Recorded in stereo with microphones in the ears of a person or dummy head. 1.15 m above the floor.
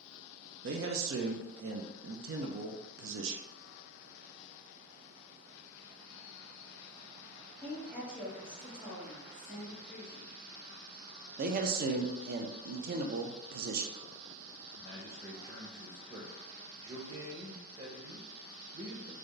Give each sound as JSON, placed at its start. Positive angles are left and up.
{"t": 0.6, "sound": "a man speaking", "side_deg": -65, "distance_m": 0.5}
{"t": 7.6, "sound": "a woman speaking", "side_deg": 5, "distance_m": 1.6}
{"t": 11.4, "sound": "a man speaking", "side_deg": -50, "distance_m": 0.6}
{"t": 14.8, "sound": "a man speaking", "side_deg": -25, "distance_m": 0.8}